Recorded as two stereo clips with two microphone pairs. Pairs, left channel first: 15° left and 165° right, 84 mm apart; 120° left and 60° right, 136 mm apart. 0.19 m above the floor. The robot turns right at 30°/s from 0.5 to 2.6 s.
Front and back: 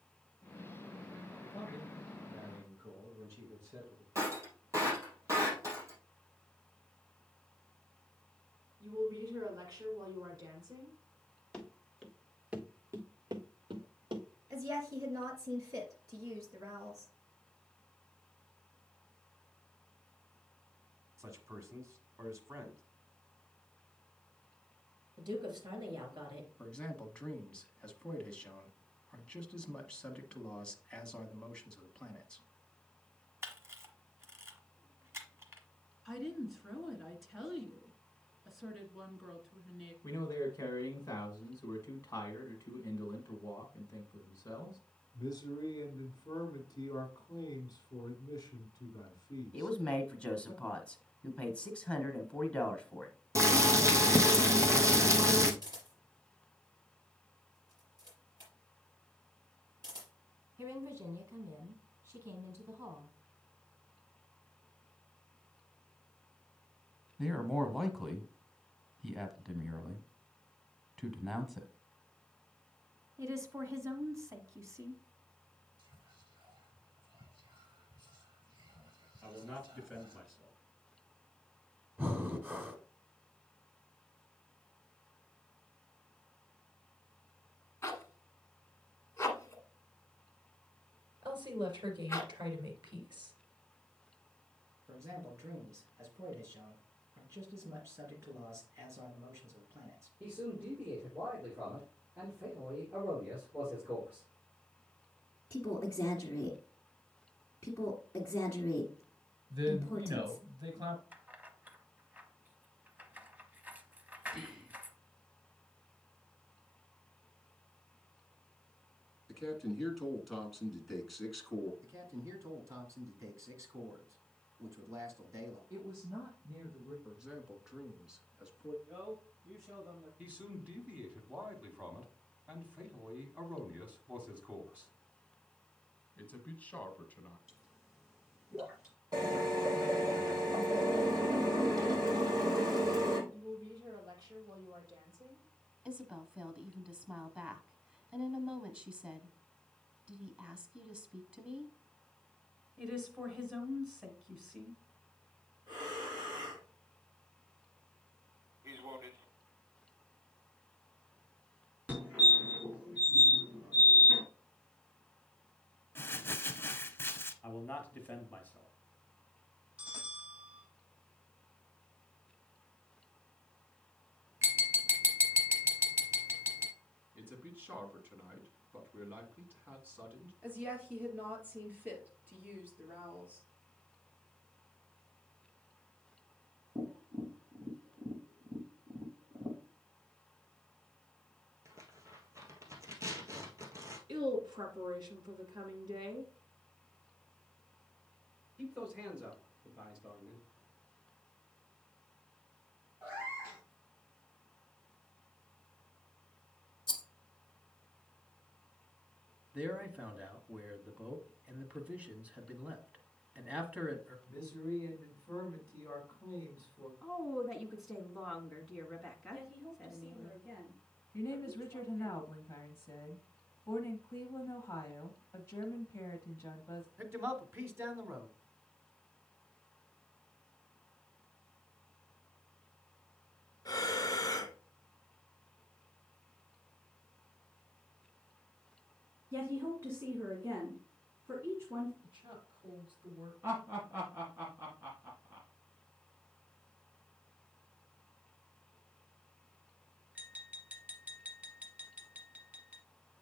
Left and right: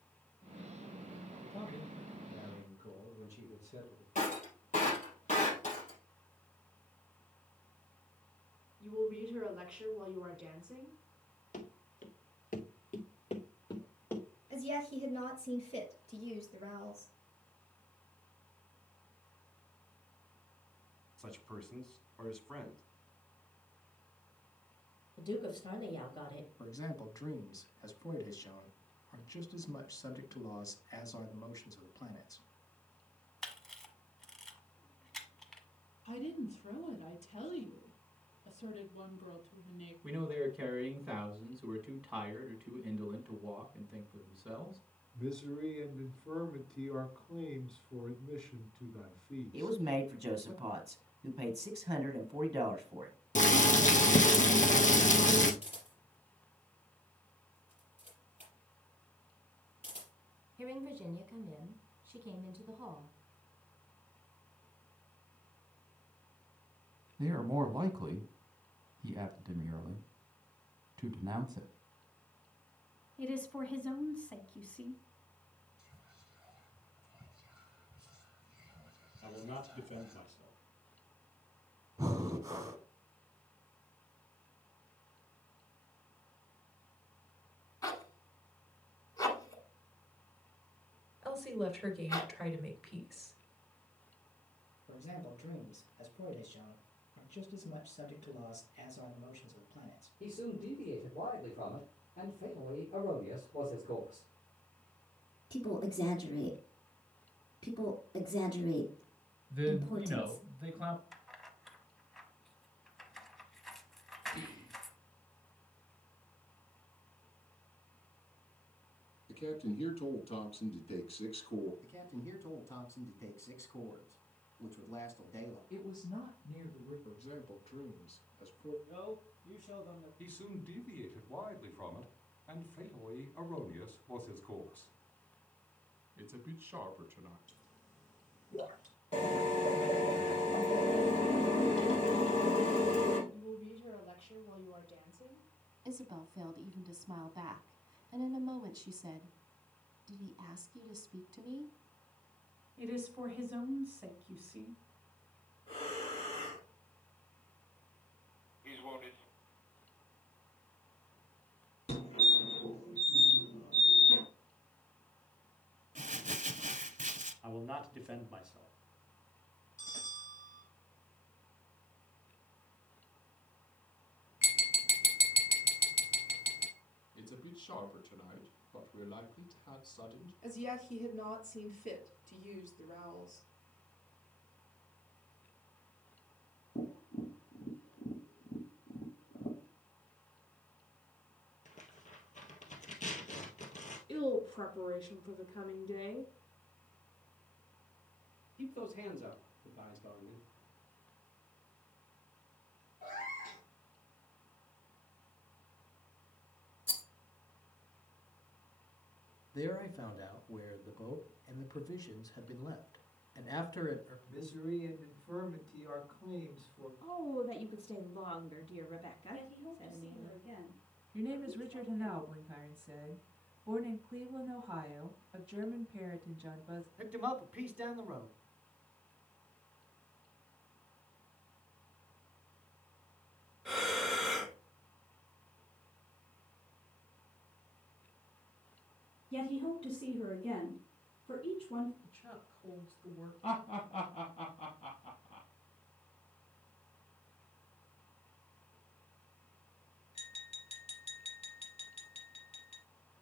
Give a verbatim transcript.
Okay. That would be cool when she would settle. You will read her a lecture while you are dancing? As yet he had not seen fit to use the rowels. Such persons are his friend. The Duke of Snarleyow got it. For example, dreams, as Freud has shown, are just as much subject to laws as are the motions of the planets. I didn't throw it, I tell you, asserted one girl to her neighbor. We know they are carrying thousands who are too tired or too indolent to walk and think for themselves. Misery and infirmity are claims for admission to thy feast. It was made for Joseph Potts, who paid six hundred forty dollars for it. Hearing Virginia come in, she came into the hall. They are more likely, he added demurely, to denounce it. It is for his own sake, you see. I will not defend myself. Elsie left her game to try to make peace. For example, dreams, as Freud has shown, are just as much subject to laws as are the motions of the planets. He soon deviated widely from it, and fatally erroneous was his course. People exaggerate. People exaggerate then, importance. You know, they clap. The captain here told Thompson to take six cords. The captain here told Thompson to take six cords, which would last till daylight. It was not near the river. For example, dreams, as put. No, you show them that. He soon deviated widely from it, and fatally erroneous was his course. It's a bit sharper tonight. What? You will read her a lecture while you are dancing? Isabel failed even to smile back, and in a moment she said, "Did he ask you to speak to me?" It is for his own sake, you see. He's wounded. I will not defend myself. It's a bit sharper tonight, but we're likely to have sudden... As yet he had not seen fit to use the rowels. Ill preparation for the coming day. Keep those hands up, advised Ogden. There I found out where the boat and the provisions had been left. And after it... Misery and infirmity are claims for... Oh, that you could stay longer, dear Rebecca. Yet he hoped to see her again. Your name is Richard Hannell, Blenkiron said. Born in Cleveland, Ohio, of German parentage on Buzz... Picked him up a piece down the road. Yet he hoped to see her again, for each one... Chuck holds the work.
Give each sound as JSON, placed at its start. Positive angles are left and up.
{"t": 1.5, "sound": "a man speaking", "azimuth_deg": 110, "distance_m": 3.5}
{"t": 4.2, "sound": "breaking glass", "azimuth_deg": 145, "distance_m": 3.5}
{"t": 8.8, "sound": "a woman speaking", "azimuth_deg": -145, "distance_m": 1.6}
{"t": 11.5, "sound": "running footsteps", "azimuth_deg": 95, "distance_m": 1.5}
{"t": 14.5, "sound": "a woman speaking", "azimuth_deg": 155, "distance_m": 3.5}
{"t": 21.2, "sound": "a man speaking", "azimuth_deg": -160, "distance_m": 1.4}
{"t": 25.2, "sound": "a woman speaking", "azimuth_deg": 170, "distance_m": 3.5}
{"t": 26.6, "sound": "a man speaking", "azimuth_deg": 85, "distance_m": 1.2}
{"t": 33.4, "sound": "a camera shutter", "azimuth_deg": -160, "distance_m": 1.2}
{"t": 36.0, "sound": "a woman speaking", "azimuth_deg": 105, "distance_m": 2.0}
{"t": 40.0, "sound": "a man speaking", "azimuth_deg": 15, "distance_m": 1.1}
{"t": 45.1, "sound": "a man speaking", "azimuth_deg": 35, "distance_m": 1.4}
{"t": 49.5, "sound": "a man speaking", "azimuth_deg": -55, "distance_m": 1.1}
{"t": 53.4, "sound": "boiling", "azimuth_deg": 140, "distance_m": 1.2}
{"t": 55.6, "sound": "a camera shutter", "azimuth_deg": 155, "distance_m": 4.5}
{"t": 60.6, "sound": "a woman speaking", "azimuth_deg": -135, "distance_m": 2.0}
{"t": 67.2, "sound": "a man speaking", "azimuth_deg": -80, "distance_m": 1.1}
{"t": 73.2, "sound": "a woman speaking", "azimuth_deg": -170, "distance_m": 1.3}
{"t": 75.8, "sound": "whispering", "azimuth_deg": -145, "distance_m": 2.5}
{"t": 79.2, "sound": "a man speaking", "azimuth_deg": 105, "distance_m": 3.5}
{"t": 82.0, "sound": "breathing", "azimuth_deg": -115, "distance_m": 1.0}
{"t": 87.8, "sound": "a zipper", "azimuth_deg": 65, "distance_m": 1.6}
{"t": 91.2, "sound": "a woman speaking", "azimuth_deg": -150, "distance_m": 2.5}
{"t": 94.9, "sound": "a man speaking", "azimuth_deg": 145, "distance_m": 3.0}
{"t": 100.2, "sound": "a man speaking", "azimuth_deg": 125, "distance_m": 4.5}
{"t": 105.5, "sound": "a woman speaking", "azimuth_deg": 80, "distance_m": 1.6}
{"t": 109.5, "sound": "a man speaking", "azimuth_deg": -140, "distance_m": 2.5}
{"t": 111.1, "sound": "keys jangling", "azimuth_deg": -165, "distance_m": 0.8}
{"t": 114.2, "sound": "whispering", "azimuth_deg": 120, "distance_m": 1.2}
{"t": 119.3, "sound": "a man speaking", "azimuth_deg": 105, "distance_m": 1.8}
{"t": 121.8, "sound": "a man speaking", "azimuth_deg": 175, "distance_m": 2.0}
{"t": 125.7, "sound": "a woman speaking", "azimuth_deg": 140, "distance_m": 4.0}
{"t": 127.0, "sound": "a man speaking", "azimuth_deg": 115, "distance_m": 2.0}
{"t": 128.8, "sound": "a man speaking", "azimuth_deg": 115, "distance_m": 4.5}
{"t": 130.2, "sound": "a man speaking", "azimuth_deg": 165, "distance_m": 1.6}
{"t": 136.2, "sound": "a man speaking", "azimuth_deg": -15, "distance_m": 1.1}
{"t": 137.5, "sound": "a pop", "azimuth_deg": 115, "distance_m": 5.0}
{"t": 139.1, "sound": "a drill", "azimuth_deg": 155, "distance_m": 4.5}
{"t": 143.3, "sound": "a woman speaking", "azimuth_deg": 155, "distance_m": 5.0}
{"t": 145.8, "sound": "a woman speaking", "azimuth_deg": -100, "distance_m": 1.2}
{"t": 152.8, "sound": "a woman speaking", "azimuth_deg": -120, "distance_m": 1.4}
{"t": 155.7, "sound": "breathing", "azimuth_deg": 160, "distance_m": 3.5}
{"t": 158.6, "sound": "a man speaking", "azimuth_deg": -170, "distance_m": 1.5}
{"t": 161.9, "sound": "a fire alarm", "azimuth_deg": 125, "distance_m": 3.5}
{"t": 165.9, "sound": "crumpling", "azimuth_deg": -45, "distance_m": 0.7}
{"t": 167.4, "sound": "a man speaking", "azimuth_deg": 15, "distance_m": 1.6}
{"t": 169.8, "sound": "a bell", "azimuth_deg": 120, "distance_m": 5.5}
{"t": 174.4, "sound": "tapping", "azimuth_deg": -125, "distance_m": 1.7}
{"t": 177.2, "sound": "a man speaking", "azimuth_deg": 140, "distance_m": 2.0}
{"t": 180.4, "sound": "a woman speaking", "azimuth_deg": 125, "distance_m": 3.5}
{"t": 186.8, "sound": "tapping", "azimuth_deg": 155, "distance_m": 1.8}
{"t": 191.7, "sound": "tearing paper", "azimuth_deg": 140, "distance_m": 1.4}
{"t": 194.1, "sound": "a woman speaking", "azimuth_deg": 170, "distance_m": 2.5}
{"t": 198.6, "sound": "a man speaking", "azimuth_deg": 120, "distance_m": 4.0}
{"t": 203.0, "sound": "a cat meowing", "azimuth_deg": 125, "distance_m": 5.5}
{"t": 206.9, "sound": "a rattle", "azimuth_deg": 20, "distance_m": 1.0}
{"t": 209.5, "sound": "a man speaking", "azimuth_deg": 135, "distance_m": 1.2}
{"t": 214.3, "sound": "a man speaking", "azimuth_deg": 45, "distance_m": 1.7}
{"t": 217.0, "sound": "a woman speaking", "azimuth_deg": 105, "distance_m": 1.9}
{"t": 219.3, "sound": "a woman speaking", "azimuth_deg": 110, "distance_m": 3.5}
{"t": 221.1, "sound": "a woman speaking", "azimuth_deg": 0, "distance_m": 1.3}
{"t": 227.0, "sound": "a man speaking", "azimuth_deg": -135, "distance_m": 1.2}
{"t": 233.7, "sound": "breathing", "azimuth_deg": 30, "distance_m": 1.1}
{"t": 239.3, "sound": "a woman speaking", "azimuth_deg": 145, "distance_m": 2.0}
{"t": 242.0, "sound": "a woman speaking", "azimuth_deg": -165, "distance_m": 3.0}
{"t": 243.4, "sound": "laughter", "azimuth_deg": 140, "distance_m": 2.0}
{"t": 250.2, "sound": "tapping", "azimuth_deg": 130, "distance_m": 1.1}